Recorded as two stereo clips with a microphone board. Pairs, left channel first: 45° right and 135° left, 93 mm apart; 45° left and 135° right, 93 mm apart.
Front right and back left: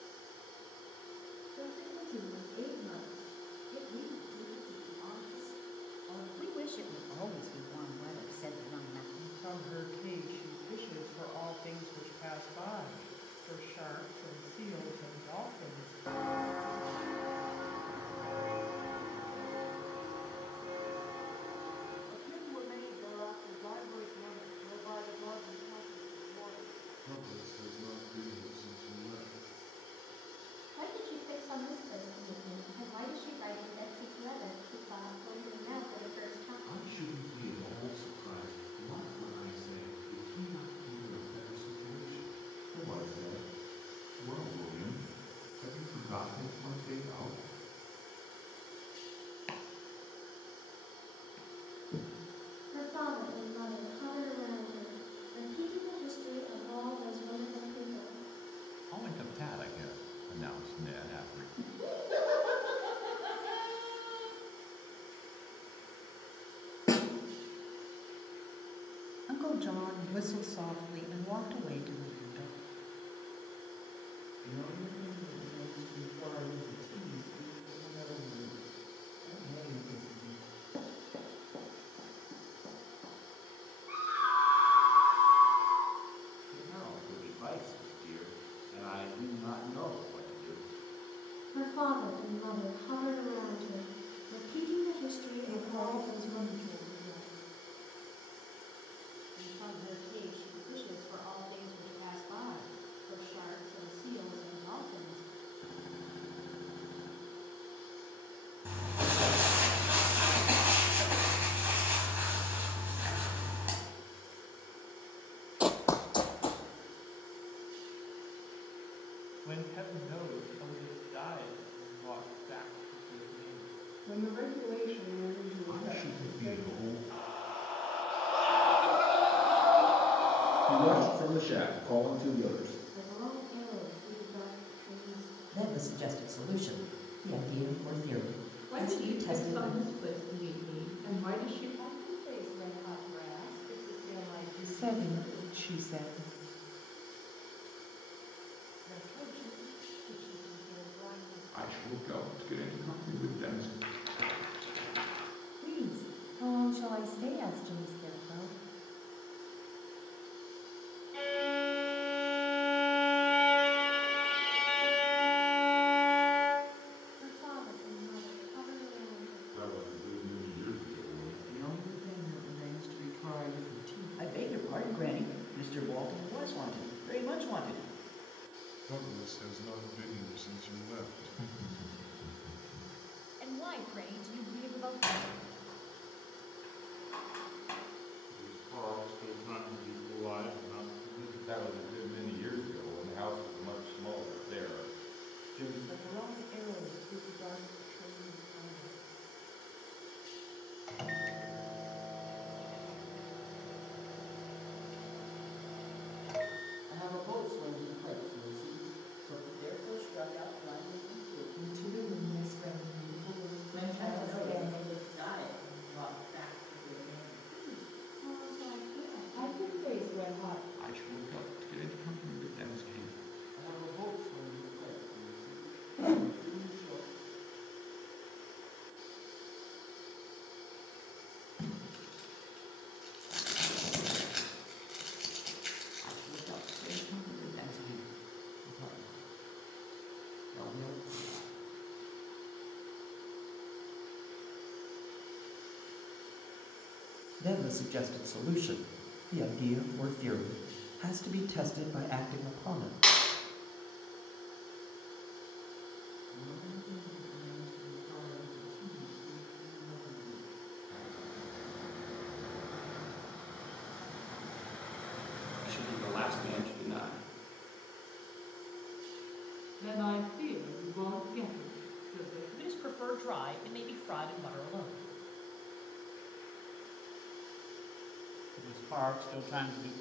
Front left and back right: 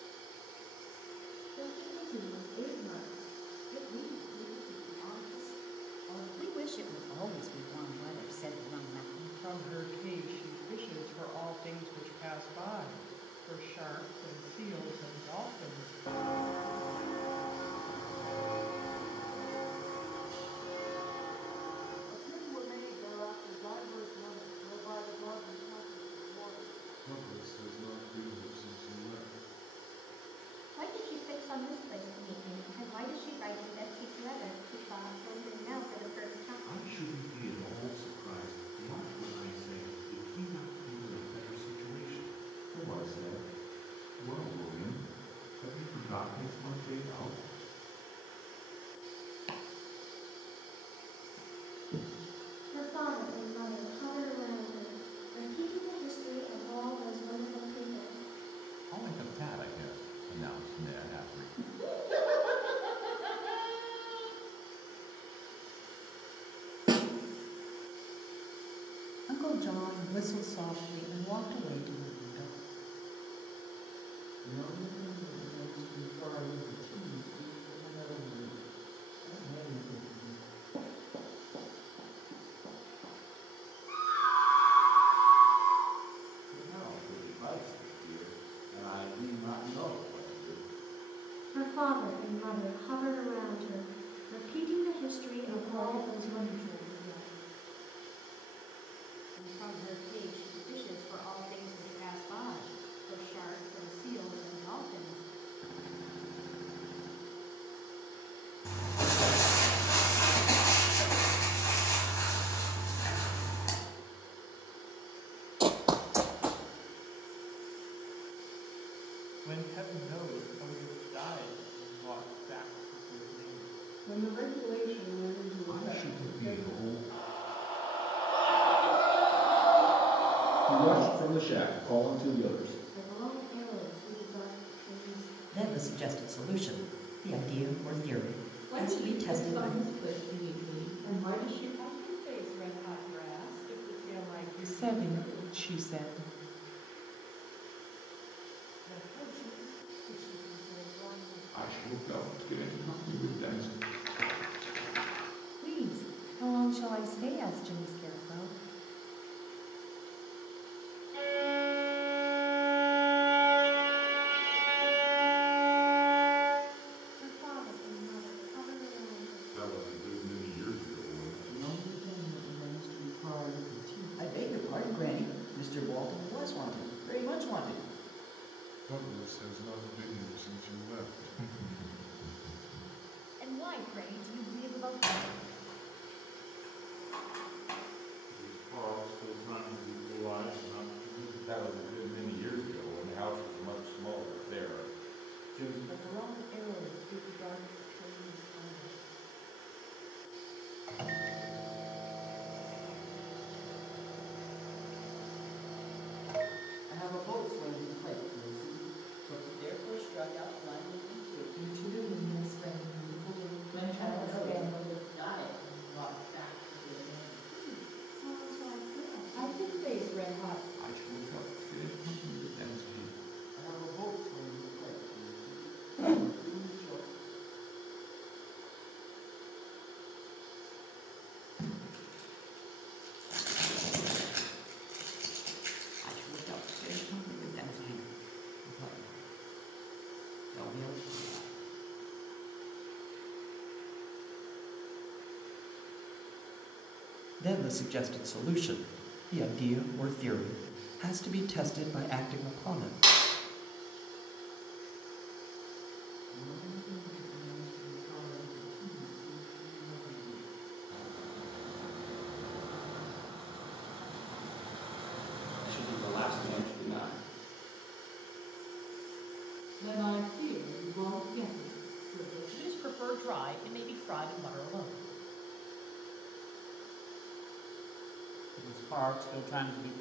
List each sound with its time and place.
1.6 s a woman speaking: 75° left, 3.5 m
3.9 s a woman speaking: 90° left, 1.7 m
6.4 s a woman speaking: 25° right, 0.9 m
9.2 s a woman speaking: 80° right, 1.0 m
16.1 s footsteps: 20° left, 0.8 m; by 22.0 s 90° left, 3.5 m
22.1 s a woman speaking: 5° left, 1.5 m
27.1 s a man speaking: 75° left, 2.5 m
30.8 s a woman speaking: 165° left, 1.9 m
36.6 s a man speaking: 10° right, 2.5 m
42.7 s a man speaking: 75° left, 2.5 m
49.5 s chopping: 120° right, 1.0 m
52.7 s a woman speaking: 85° left, 4 m
58.9 s a man speaking: 135° right, 1.3 m
61.6 s laughter: 165° left, 1.9 m
66.9 s a snare drum: 95° right, 0.9 m
69.3 s a woman speaking: 60° left, 1.2 m
74.4 s a woman speaking: 10° left, 4 m
80.4 s knocking: 135° right, 2 m
83.9 s a scream: 85° left, 1.9 m
86.5 s a man speaking: 130° right, 2 m
91.5 s a woman speaking: 60° right, 2 m
95.5 s a woman speaking: 175° right, 1.4 m
99.4 s a woman speaking: 110° left, 1.8 m
105.6 s a gunshot: 80° right, 1.1 m
108.7 s crumpling: 80° left, 2.0 m
115.6 s running footsteps: 150° right, 0.5 m; by 116.6 s 60° right, 1.4 m
119.5 s a man speaking: 95° right, 1.5 m
124.1 s a woman speaking: 75° left, 1.6 m
125.7 s a man speaking: 85° left, 1.7 m
127.1 s a scream: 50° left, 2.5 m
130.7 s a man speaking: 80° left, 3 m
132.9 s a woman speaking: 90° left, 2 m
135.5 s a man speaking: 140° left, 1.6 m
138.7 s a woman speaking: 145° right, 3.5 m
141.8 s a woman speaking: 20° right, 1.4 m
144.7 s a woman speaking: 165° left, 1.0 m
148.9 s a man speaking: 20° left, 1.8 m
151.5 s a man speaking: 65° left, 3.5 m
153.8 s a rattle: 125° left, 1.4 m
155.6 s a woman speaking: 135° left, 1.0 m
161.1 s a violin: 125° right, 0.7 m
167.2 s a woman speaking: straight behind, 1.3 m
169.5 s a man speaking: 135° left, 2.5 m
171.5 s a woman speaking: 130° right, 1.5 m
174.2 s a man speaking: 20° left, 1.6 m
178.9 s a man speaking: 120° right, 1.1 m
181.2 s laughter: 85° right, 1.0 m
183.4 s a woman speaking: 145° right, 1.0 m
185.0 s a door slam: 5° left, 1.4 m
188.3 s a man speaking: 140° right, 2.5 m
191.5 s a man speaking: 170° right, 1.9 m
195.9 s a woman speaking: 155° right, 1.1 m
200.9 s a microwave: 140° right, 0.7 m
206.9 s a man speaking: 110° left, 1.8 m
209.5 s a man speaking: 50° right, 1.6 m
211.6 s a woman speaking: 100° left, 2 m
213.7 s a man speaking: 80° left, 4 m
217.5 s a woman speaking: 5° left, 2.5 m
219.3 s a woman speaking: 40° right, 2.5 m
220.8 s a man speaking: 120° right, 1.4 m
223.6 s a man speaking: 100° left, 1.6 m
226.0 s a whoosh: straight ahead, 0.6 m
231.6 s tape being pulled: 145° right, 1.7 m
236.0 s a man speaking: 15° right, 1.4 m
241.1 s tearing paper: 175° right, 1.7 m
247.4 s a man speaking: 135° left, 1.0 m
253.0 s a clap: 120° right, 1.9 m
256.3 s a woman speaking: 15° left, 4.5 m
260.9 s a squeak: 120° right, 1.2 m
265.6 s a man speaking: 45° left, 3 m
269.8 s a woman speaking: 130° right, 2.5 m
272.5 s a man speaking: 100° right, 1.0 m
278.6 s a man speaking: 75° left, 1.1 m